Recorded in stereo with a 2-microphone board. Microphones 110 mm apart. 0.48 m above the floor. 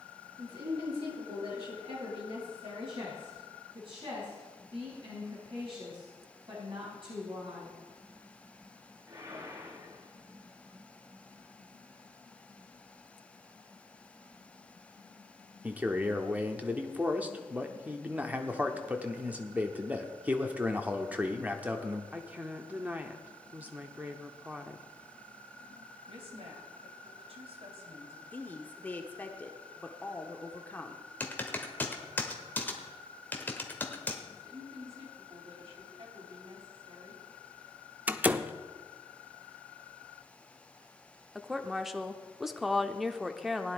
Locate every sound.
0.4 s a woman speaking: 55° right (ahead or behind), 7 m
2.9 s a woman speaking: 50° right (ahead or behind), 4.5 m
9.1 s a whoosh: 40° right (ahead or behind), 2.5 m
15.6 s a man speaking: 15° right (ahead or behind), 1.0 m
22.1 s a woman speaking: 15° right (ahead or behind), 0.7 m
26.1 s a woman speaking: 60° right (ahead or behind), 2.5 m
28.3 s a woman speaking: 15° left (ahead or behind), 1.0 m
31.2 s typing on a keyboard: 15° left (ahead or behind), 1.3 m
34.3 s a woman speaking: 55° right (ahead or behind), 3 m
38.1 s a door slam: 15° right (ahead or behind), 0.5 m
41.4 s a woman speaking: 5° right (ahead or behind), 0.7 m